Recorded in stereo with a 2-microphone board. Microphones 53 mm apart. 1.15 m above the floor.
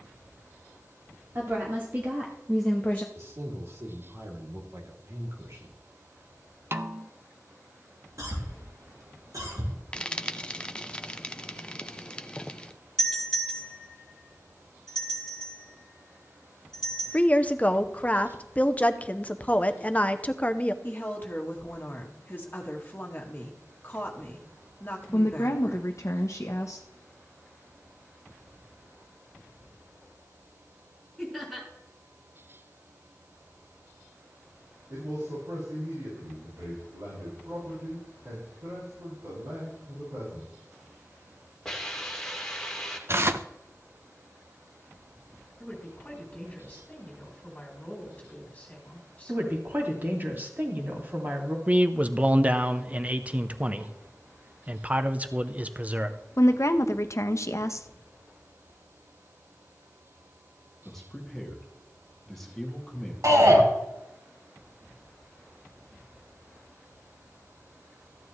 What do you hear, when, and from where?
1.4 s a woman speaking: 45° right (ahead or behind), 2.5 m; by 3.0 s 35° left (ahead or behind), 1.0 m
3.1 s a man speaking: 60° right (ahead or behind), 3 m
6.7 s a snare drum: 45° right (ahead or behind), 0.5 m
8.2 s a cough: 80° right, 1.7 m
9.9 s frying: 20° left (ahead or behind), 0.6 m
13.0 s a doorbell: 10° left (ahead or behind), 4 m
17.1 s a woman speaking: 25° left (ahead or behind), 0.6 m
20.8 s a woman speaking: 35° left (ahead or behind), 1.9 m
25.1 s a woman speaking: 65° left (ahead or behind), 0.8 m
31.2 s laughter: centre (ahead or behind), 4 m
34.9 s a man speaking: 65° right (ahead or behind), 7 m
41.6 s a hiss: 10° left (ahead or behind), 2.5 m
43.1 s tearing paper: 50° right (ahead or behind), 0.6 m
45.6 s a woman speaking: 25° left (ahead or behind), 4.5 m
49.3 s a woman speaking: 35° right (ahead or behind), 2.5 m
51.7 s a man speaking: 25° right (ahead or behind), 0.6 m
56.4 s a woman speaking: 65° left (ahead or behind), 0.8 m
60.9 s a man speaking: 5° left (ahead or behind), 2 m
63.2 s a shout: 80° right, 5.5 m